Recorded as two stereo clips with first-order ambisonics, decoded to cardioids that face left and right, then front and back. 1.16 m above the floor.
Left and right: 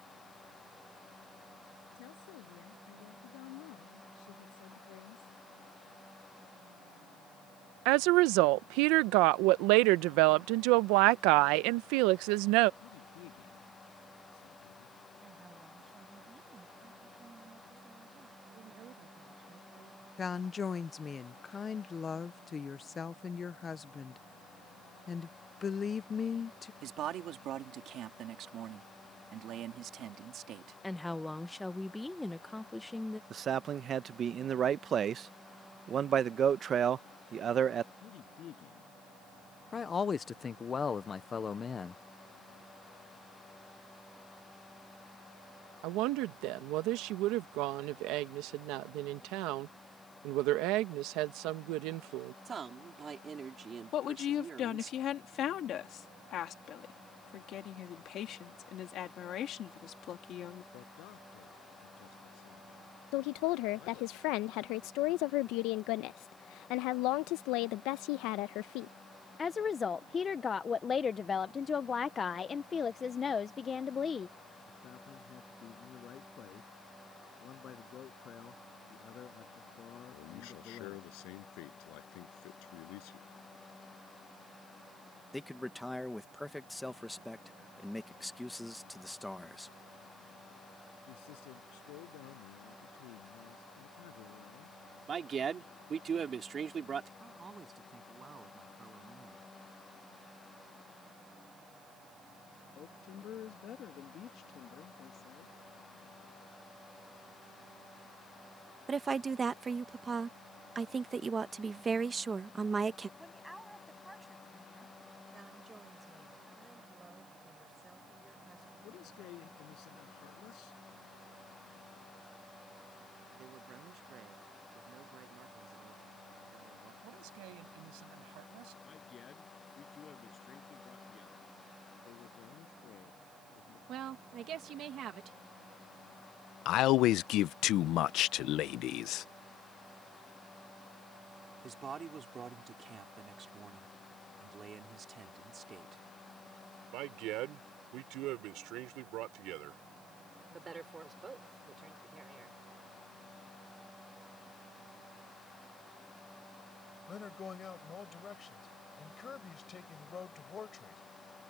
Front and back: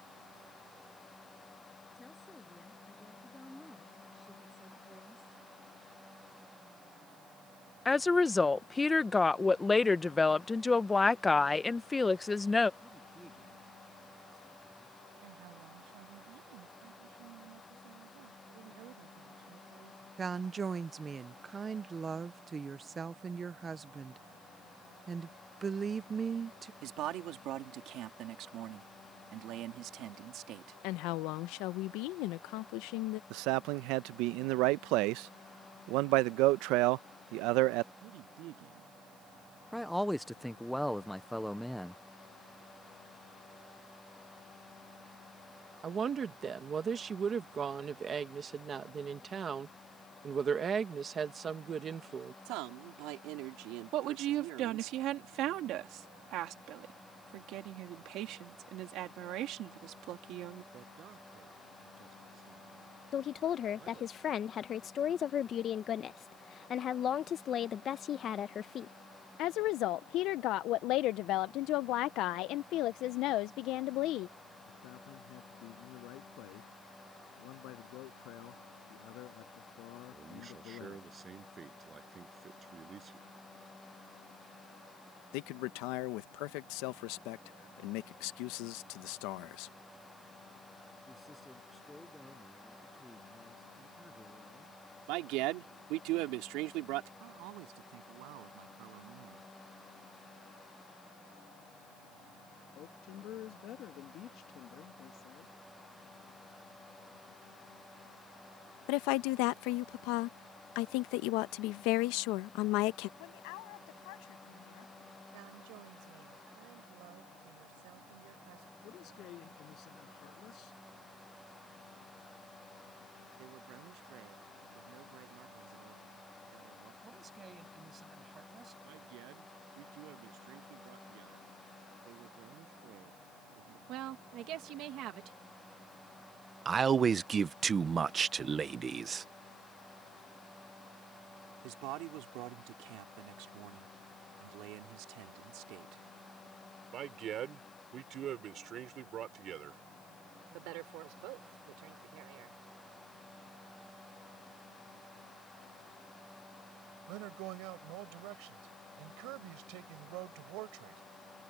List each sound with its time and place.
1.9 s a woman speaking: 85° left; by 5.3 s 95° left
7.8 s a woman speaking: 80° right
12.8 s a man speaking: 95° left
15.2 s a woman speaking: 165° right
18.5 s a woman speaking: 145° right
20.2 s a woman speaking: 135° left
26.8 s a man speaking: 140° right
30.8 s a woman speaking: 5° left
33.3 s a man speaking: 155° right
38.0 s a man speaking: 145° left
39.7 s a man speaking: 90° left
45.8 s a woman speaking: 115° right
52.5 s a woman speaking: 155° right
53.9 s a woman speaking: 140° left
60.7 s a man speaking: 125° left
63.1 s a woman speaking: 60° left
69.4 s a woman speaking: 25° left
74.7 s a man speaking: 35° left
80.1 s a man speaking: 110° left
85.3 s a man speaking: 5° left
91.0 s a man speaking: 85° left
95.1 s a man speaking: 155° right
97.2 s a man speaking: 165° right
102.8 s a woman speaking: 40° left
108.9 s a woman speaking: 15° right
113.2 s a woman speaking: straight ahead
115.3 s a woman speaking: 170° right
118.8 s a man speaking: 50° left
123.4 s a man speaking: 145° right
127.0 s a man speaking: 110° right
128.8 s a man speaking: 155° left
132.1 s a man speaking: 140° left
133.9 s a woman speaking: 140° right
136.7 s a man speaking: 115° left
141.6 s a man speaking: 155° right
146.9 s a man speaking: 125° right
150.5 s a woman speaking: 165° right
157.1 s a man speaking: 160° left